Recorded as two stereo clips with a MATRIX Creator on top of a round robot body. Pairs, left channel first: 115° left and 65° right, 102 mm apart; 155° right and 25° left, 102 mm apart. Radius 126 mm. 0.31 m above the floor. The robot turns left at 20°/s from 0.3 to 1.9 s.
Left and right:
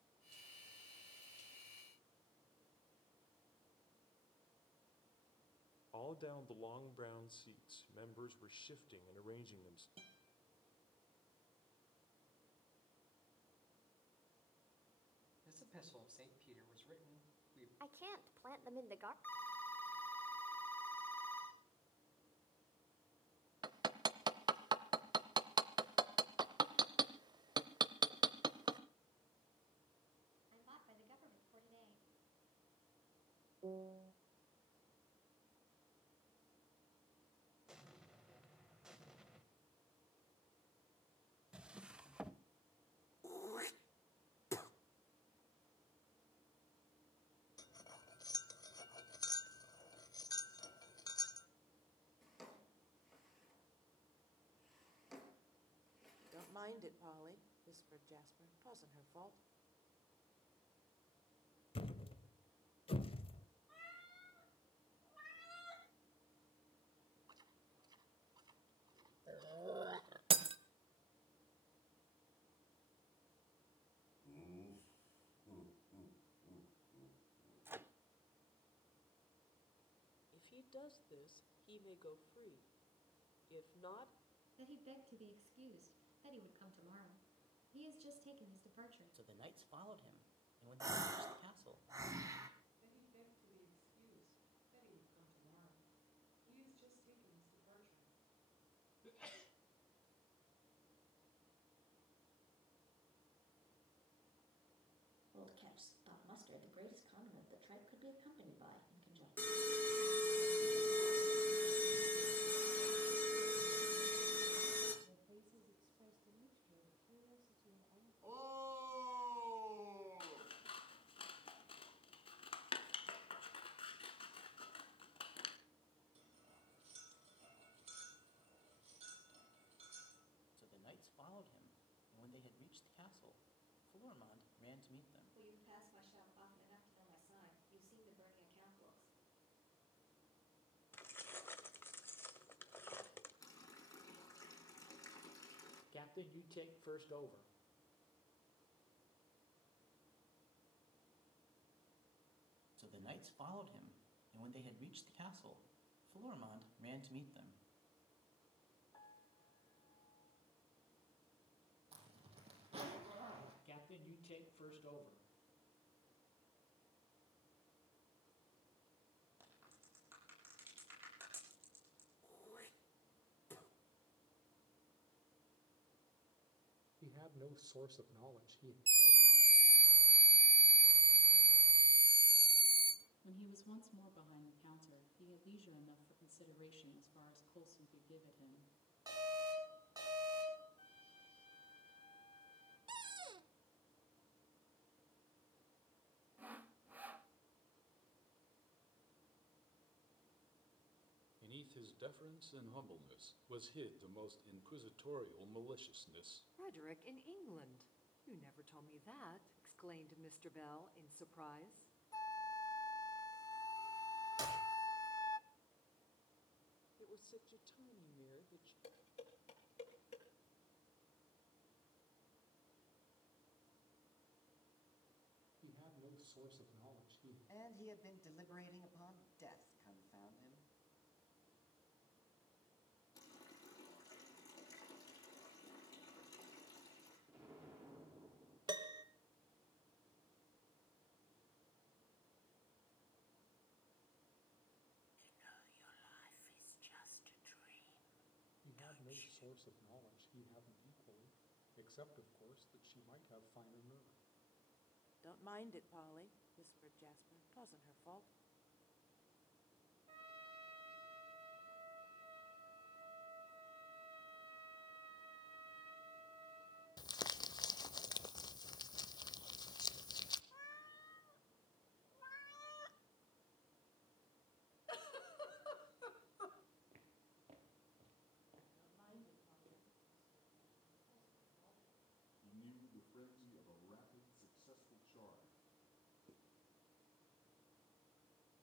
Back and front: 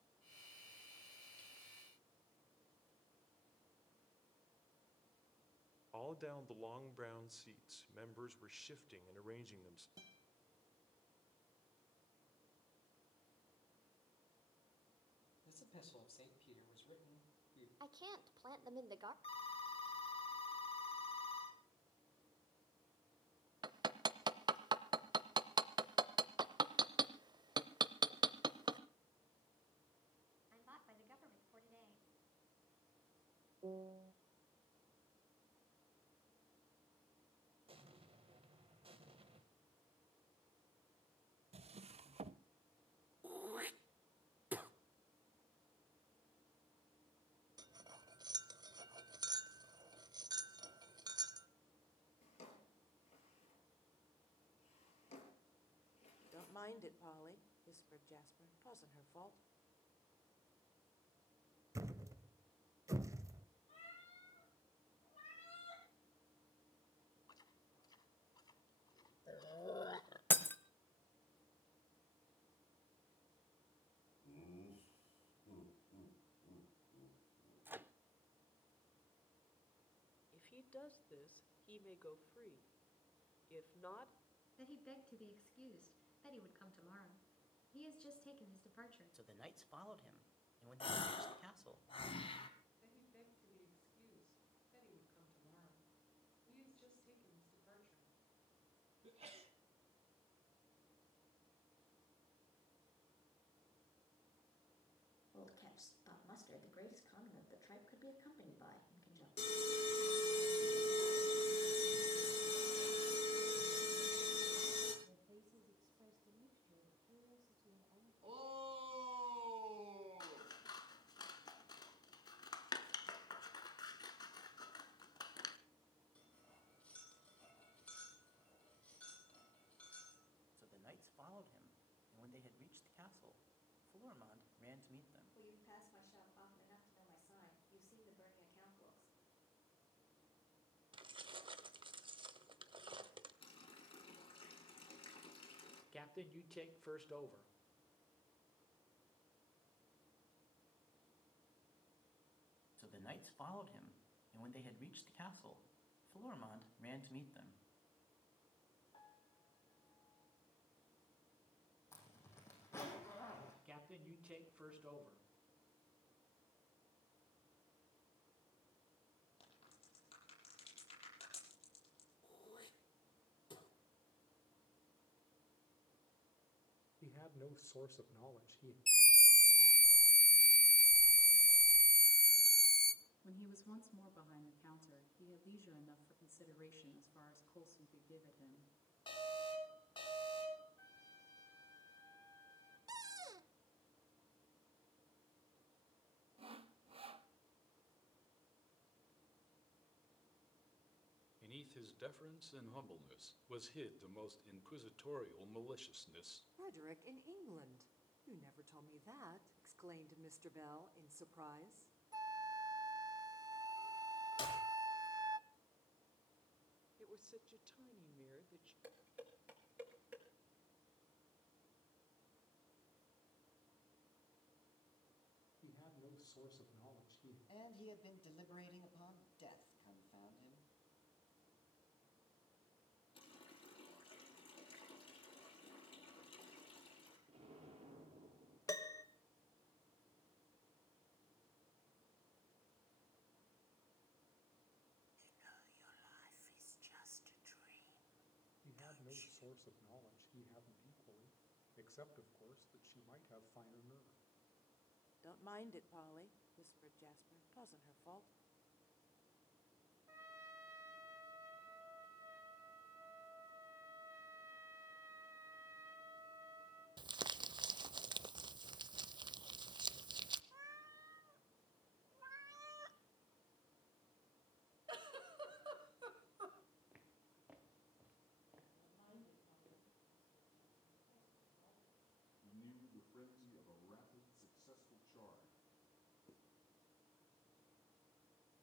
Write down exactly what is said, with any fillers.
All down the long brown seats, members were shifting and arranging themselves. This epistle of Saint Peter was written... I can't plant them in the garden. I'm bought by the government for today. Don't mind it, Polly, whispered Jasper. Twasn't her fault. If he does this, he may go free. If not... That he begged to be excused, that he would come tomorrow. He has just taken his departure. So the knights followed him, and went to the castle. That he begged to be excused, that he would come tomorrow. He has just taken his departure. Old Ketch thought mustard the greatest condiment the tripe could be accompanied by in conjunction. So the knights followed him, and when they had reached the castle, Florimond ran to meet them. Well, you've passed my shop often enough to know my sign. You've seen the burning account books. Captain, you take first over. So the knights followed him, and when they had reached the castle, Florimond ran to meet them. Captain, you take first over. He had no source of knowledge. He... When he was once more behind the counter, he had leisure enough for consideration as far as Coulson could give it him. Beneath his deference and humbleness was hid the most inquisitorial maliciousness. Frederick in England? You never told me that, exclaimed Mister Bell in surprise. It was such a tiny mirror that you... He had no source of knowledge. He... And he had been deliberating upon death, confound him. He had no source of knowledge. He had an equally, except, of course, that she might have finer nerve. Don't mind it, Polly, whispered Jasper. Twasn't her fault. Frenzy of a rapid, successful charge.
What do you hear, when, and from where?
5.9 s a man speaking: 110° left, 1.2 m
10.0 s a guitar: 30° right, 2.5 m
15.4 s a man speaking: 145° right, 4 m
17.8 s a woman speaking: 5° right, 1.3 m
19.2 s a phone ringing: 175° right, 3 m
23.6 s hammering: 20° right, 0.8 m
30.5 s a woman speaking: 50° right, 4 m
33.6 s a piano: 25° right, 0.5 m
37.7 s an explosion: 15° left, 2.5 m
41.5 s a drawer: 15° left, 0.6 m
43.2 s throat clearing: 80° left, 1.1 m
47.6 s cutlery clinking: 65° left, 0.9 m
52.2 s a drawer: 160° right, 5 m
56.3 s a woman speaking: 110° right, 1.6 m
61.8 s a thud: 85° left, 0.7 m
63.7 s a cat meowing: 155° right, 6 m
67.3 s chewing: 110° right, 0.8 m
70.3 s breaking glass: 90° right, 1.4 m
74.2 s laughter: straight behind, 8.5 m
77.7 s a microwave: 25° right, 0.7 m
80.3 s a woman speaking: 130° left, 1.6 m
84.6 s a woman speaking: 75° right, 4.5 m
89.1 s a man speaking: 60° right, 2 m
90.8 s a gasp: 125° right, 2 m
92.8 s a woman speaking: 75° right, 8.5 m
99.0 s a sneeze: 30° left, 3 m
105.3 s a woman speaking: 100° right, 6.5 m
109.4 s an alarm: 175° right, 6 m
115.0 s a woman speaking: 25° right, 3 m
118.2 s a shout: 5° right, 4.5 m
120.2 s scissors: 150° left, 0.9 m
126.2 s cutlery clinking: 80° right, 8.5 m
130.6 s a man speaking: 85° left, 2.5 m
135.3 s a woman speaking: 95° right, 8.5 m
140.9 s keys jangling: 45° left, 1.5 m
143.4 s a running tap: 170° left, 3.5 m
145.9 s a man speaking: 115° left, 2.0 m
152.8 s a man speaking: 85° right, 3 m
158.9 s a piano: 165° left, 4.5 m
161.9 s a zipper: 90° right, 5.5 m
163.7 s a man speaking: 100° left, 5 m
169.4 s a crack: 135° right, 8 m
172.2 s throat clearing: 175° left, 2.5 m
177.0 s a man speaking: 105° right, 2 m
178.9 s a scream: 75° right, 2 m
183.2 s a woman speaking: 135° left, 5 m
189.1 s an alarm: 120° right, 7.5 m
190.8 s a trumpet: 145° left, 3 m
192.9 s a cupboard door: 30° right, 0.7 m
196.4 s sawing: 5° left, 0.9 m
201.4 s a man speaking: 65° right, 1.8 m
206.6 s a woman speaking: 50° left, 1.6 m
212.1 s a flute: 65° left, 0.6 m
214.4 s a clap: 120° right, 6 m
217.0 s a woman speaking: 100° left, 1.6 m
218.8 s dishes clattering: 100° left, 5 m
225.6 s a man speaking: 105° right, 4.5 m
227.5 s a man speaking: 175° left, 3.5 m
233.2 s a running tap: 170° left, 7.5 m
237.3 s an explosion: 5° right, 7.5 m
238.7 s a piano: 105° right, 1.9 m
245.2 s whispering: 60° left, 0.9 m
248.6 s a man speaking: 145° left, 2.5 m
255.2 s a woman speaking: 160° left, 0.9 m
260.1 s a trumpet: 40° right, 3 m
267.0 s crumpling: 65° left, 0.6 m
270.5 s a cat meowing: 70° left, 0.9 m
274.9 s a giggle: 65° left, 1.9 m
276.9 s footsteps: 55° right, 3.5 m; by 279.8 s 50° right, 5.5 m
278.8 s a woman speaking: 160° right, 6 m
282.4 s a man speaking: 150° left, 4 m
286.3 s a zipper: 95° right, 1.8 m